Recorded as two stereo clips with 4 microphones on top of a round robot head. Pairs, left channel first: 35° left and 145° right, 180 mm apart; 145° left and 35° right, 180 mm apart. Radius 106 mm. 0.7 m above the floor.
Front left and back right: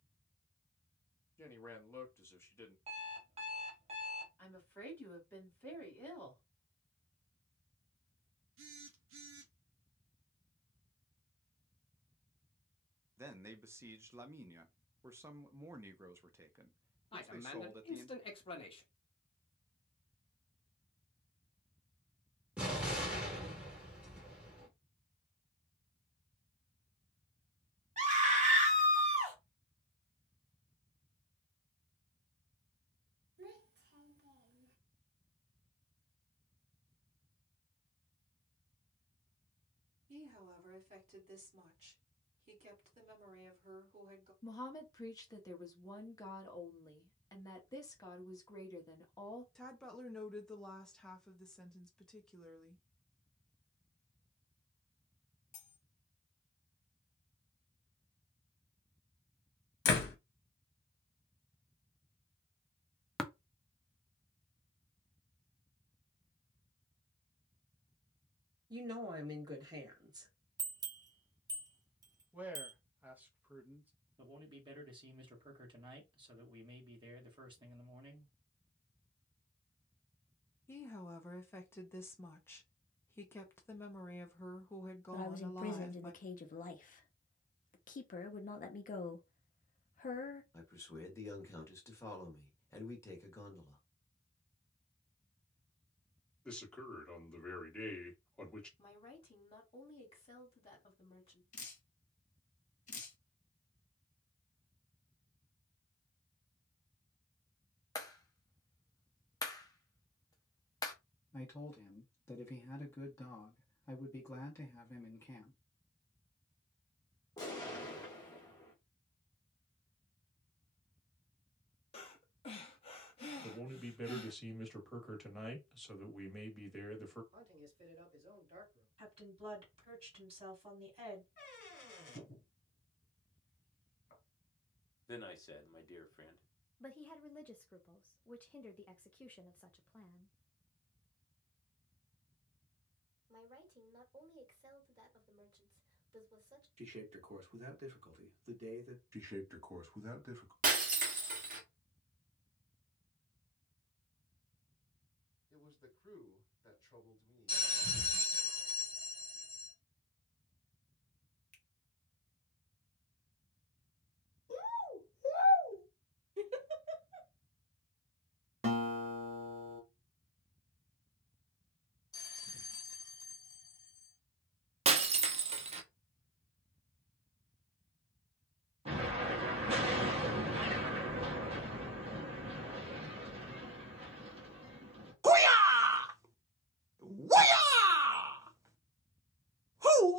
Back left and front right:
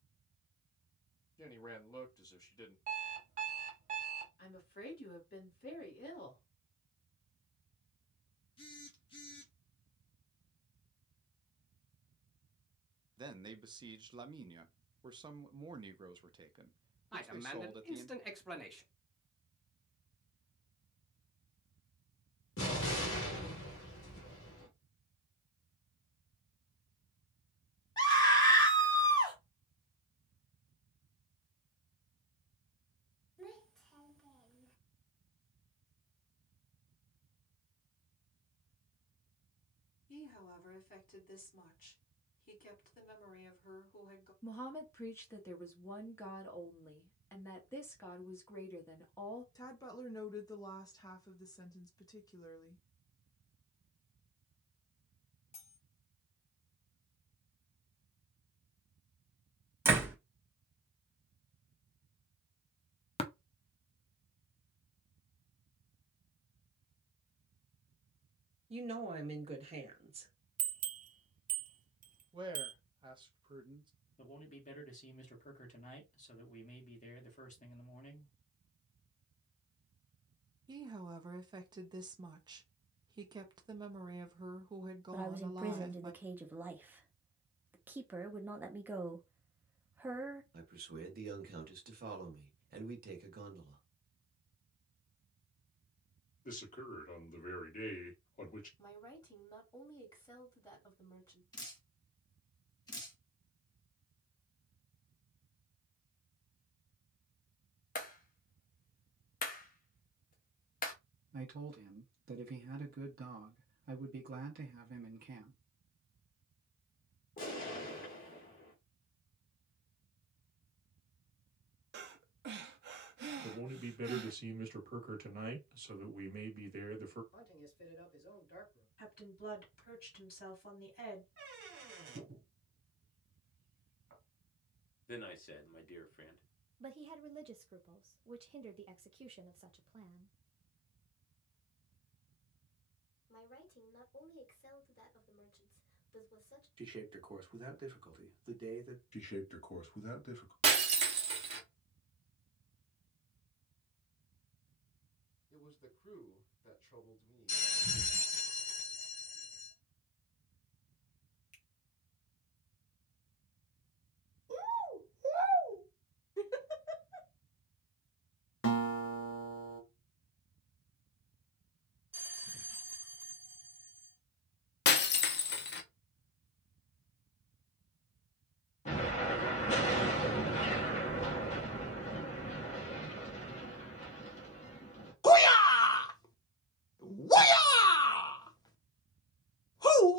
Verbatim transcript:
Jenny Wren looked as if she didn't. I'm afraid you have been very ill. Then they besieged La Mina, where some more Negroes were taken. I demand an instant explanation. He, however, effected this much. He kept the memory of her who had gone. Muhammad preached that there was one God only, and that this God was greater than all. Tad Butler noted the last half of the sentence particularly. You know I'm in good hands. Where? Asked Prudence. But won't it be better to see Mister Perker tonight, so that we may be there the first thing in the morning? He, however, effected this much. He kept the memory of her who had gone alive. I was imprisoned in the cage of life. The keeper would not let me go. Her... I persuade the young countess to follow me, and we take a gondola. This occurred on the very day on which my writing not only excelled that of the merchant. I told him that if he had a good dog, I would be glad to have him in camp. But won't it be better to see Mister Perker tonight, so that we may be there the first... Bunting has fitted up his own dark room. Captain Blood perched himself on the edge. Then I said, my dear friend. But he had religious scruples, which hindered the execution of such a plan. My writing not only excelled that of the merchants, but was such... She shaped her course without difficulty. The day that... She shaped her course without difficulty. It was the crew that troubled me.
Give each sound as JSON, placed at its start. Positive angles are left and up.
{"t": 1.4, "sound": "a man speaking", "azimuth_deg": 100, "distance_m": 0.9}
{"t": 2.9, "sound": "an alarm clock", "azimuth_deg": -85, "distance_m": 0.8}
{"t": 4.4, "sound": "a woman speaking", "azimuth_deg": 115, "distance_m": 1.7}
{"t": 8.6, "sound": "a phone buzzing", "azimuth_deg": -155, "distance_m": 0.7}
{"t": 13.2, "sound": "a man speaking", "azimuth_deg": -80, "distance_m": 0.5}
{"t": 17.1, "sound": "a man speaking", "azimuth_deg": 55, "distance_m": 1.0}
{"t": 22.6, "sound": "an explosion", "azimuth_deg": 135, "distance_m": 1.3}
{"t": 28.0, "sound": "a scream", "azimuth_deg": -160, "distance_m": 1.4}
{"t": 33.4, "sound": "a child speaking", "azimuth_deg": -130, "distance_m": 1.1}
{"t": 40.1, "sound": "a woman speaking", "azimuth_deg": 175, "distance_m": 1.8}
{"t": 44.4, "sound": "a woman speaking", "azimuth_deg": 85, "distance_m": 0.9}
{"t": 49.5, "sound": "a woman speaking", "azimuth_deg": 120, "distance_m": 0.7}
{"t": 55.5, "sound": "cutlery clinking", "azimuth_deg": 85, "distance_m": 0.6}
{"t": 59.9, "sound": "a door slam", "azimuth_deg": 40, "distance_m": 1.0}
{"t": 63.2, "sound": "tapping", "azimuth_deg": 120, "distance_m": 0.5}
{"t": 68.7, "sound": "a woman speaking", "azimuth_deg": -80, "distance_m": 1.1}
{"t": 70.6, "sound": "a bell", "azimuth_deg": -75, "distance_m": 0.6}
{"t": 72.3, "sound": "a man speaking", "azimuth_deg": -70, "distance_m": 0.8}
{"t": 74.2, "sound": "a man speaking", "azimuth_deg": 165, "distance_m": 1.3}
{"t": 80.7, "sound": "a woman speaking", "azimuth_deg": -20, "distance_m": 0.6}
{"t": 85.1, "sound": "a woman speaking", "azimuth_deg": 40, "distance_m": 0.7}
{"t": 90.5, "sound": "a man speaking", "azimuth_deg": -35, "distance_m": 1.1}
{"t": 96.5, "sound": "a man speaking", "azimuth_deg": 120, "distance_m": 1.4}
{"t": 98.8, "sound": "a woman speaking", "azimuth_deg": 85, "distance_m": 1.4}
{"t": 101.5, "sound": "dripping", "azimuth_deg": 80, "distance_m": 1.1}
{"t": 108.0, "sound": "a clap", "azimuth_deg": 105, "distance_m": 0.7}
{"t": 111.3, "sound": "a man speaking", "azimuth_deg": -35, "distance_m": 0.8}
{"t": 117.4, "sound": "an explosion", "azimuth_deg": 105, "distance_m": 1.4}
{"t": 121.9, "sound": "breathing", "azimuth_deg": -20, "distance_m": 0.7}
{"t": 123.4, "sound": "a man speaking", "azimuth_deg": -55, "distance_m": 1.2}
{"t": 127.3, "sound": "a man speaking", "azimuth_deg": 165, "distance_m": 1.8}
{"t": 129.0, "sound": "a woman speaking", "azimuth_deg": 165, "distance_m": 2.0}
{"t": 131.4, "sound": "a squeak", "azimuth_deg": -10, "distance_m": 1.3}
{"t": 135.1, "sound": "a man speaking", "azimuth_deg": 105, "distance_m": 0.9}
{"t": 136.8, "sound": "a woman speaking", "azimuth_deg": -35, "distance_m": 0.6}
{"t": 143.3, "sound": "a woman speaking", "azimuth_deg": 155, "distance_m": 1.8}
{"t": 146.8, "sound": "a man speaking", "azimuth_deg": -95, "distance_m": 1.2}
{"t": 149.1, "sound": "a man speaking", "azimuth_deg": 155, "distance_m": 1.2}
{"t": 150.6, "sound": "breaking glass", "azimuth_deg": -95, "distance_m": 0.9}
{"t": 155.5, "sound": "a man speaking", "azimuth_deg": 100, "distance_m": 1.9}
{"t": 157.5, "sound": "a bell", "azimuth_deg": 100, "distance_m": 1.7}
{"t": 161.5, "sound": "a finger snap", "azimuth_deg": 120, "distance_m": 1.0}
{"t": 164.5, "sound": "a bird", "azimuth_deg": 5, "distance_m": 1.1}
{"t": 166.4, "sound": "a giggle", "azimuth_deg": -160, "distance_m": 0.8}
{"t": 168.6, "sound": "a guitar", "azimuth_deg": 165, "distance_m": 0.7}
{"t": 172.1, "sound": "a bell", "azimuth_deg": 20, "distance_m": 0.6}
{"t": 174.8, "sound": "breaking glass", "azimuth_deg": 160, "distance_m": 0.5}
{"t": 178.8, "sound": "an explosion", "azimuth_deg": 175, "distance_m": 1.1}
{"t": 185.2, "sound": "a shout", "azimuth_deg": 170, "distance_m": 0.6}